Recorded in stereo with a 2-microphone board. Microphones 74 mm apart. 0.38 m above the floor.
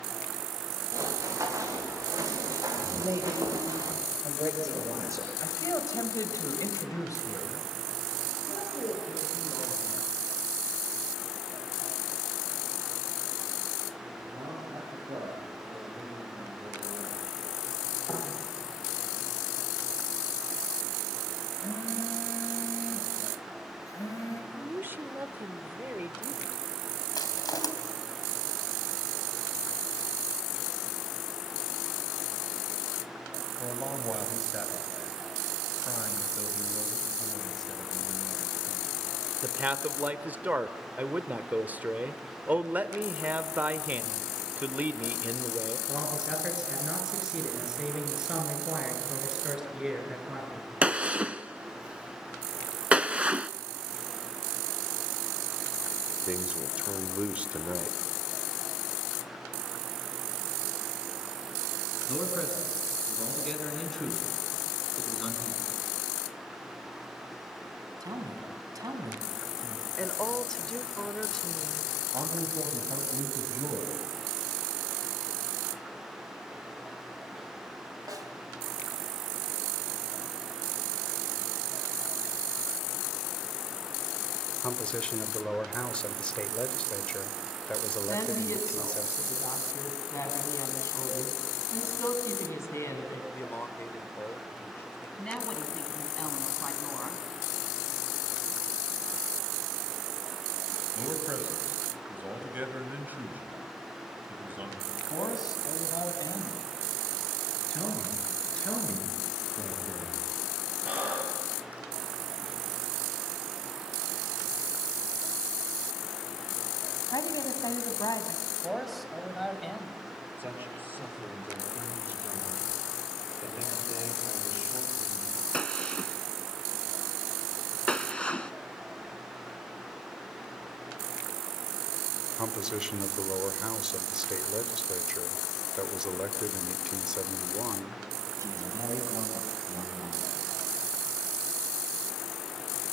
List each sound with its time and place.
0.9 s running footsteps: 40° right (ahead or behind), 8 m; by 4.0 s 45° right (ahead or behind), 10.5 m
3.0 s a man speaking: 40° right (ahead or behind), 7.5 m
5.4 s a man speaking: 50° left (ahead or behind), 2.5 m
8.5 s a man speaking: 65° left (ahead or behind), 6.5 m
14.0 s a man speaking: 50° right (ahead or behind), 9.5 m
18.1 s knocking: 30° left (ahead or behind), 8.5 m
21.5 s a phone buzzing: 45° left (ahead or behind), 4.5 m
24.5 s a woman speaking: 30° right (ahead or behind), 0.9 m
27.2 s crushing: 65° left (ahead or behind), 3 m
33.6 s a man speaking: 5° left (ahead or behind), 2.5 m
39.4 s a man speaking: 25° right (ahead or behind), 0.8 m
45.9 s a man speaking: 10° right (ahead or behind), 5.5 m
50.8 s a gunshot: 15° right (ahead or behind), 0.6 m
56.3 s a man speaking: 15° right (ahead or behind), 0.8 m
62.1 s a man speaking: 5° left (ahead or behind), 4 m
68.0 s a man speaking: 60° right (ahead or behind), 3.5 m
70.0 s a woman speaking: 10° left (ahead or behind), 0.9 m
72.1 s a man speaking: 50° right (ahead or behind), 2.5 m
78.1 s a snare drum: 60° right (ahead or behind), 2.5 m
84.6 s a man speaking: 15° left (ahead or behind), 1.1 m
88.1 s a woman speaking: 40° left (ahead or behind), 4 m
93.3 s a man speaking: 30° left (ahead or behind), 1.3 m
95.2 s a woman speaking: 15° left (ahead or behind), 3 m
101.0 s a man speaking: 25° right (ahead or behind), 2.5 m
104.9 s a man speaking: 65° left (ahead or behind), 2.5 m
107.7 s a man speaking: 15° left (ahead or behind), 6 m
110.8 s breathing: 20° right (ahead or behind), 5 m
117.1 s a woman speaking: 65° left (ahead or behind), 2 m
118.5 s a man speaking: centre (ahead or behind), 2.5 m
120.4 s a man speaking: 25° right (ahead or behind), 8 m
125.5 s a gunshot: 15° left (ahead or behind), 0.5 m
132.4 s a man speaking: 10° right (ahead or behind), 1.1 m
138.4 s a man speaking: 45° right (ahead or behind), 3 m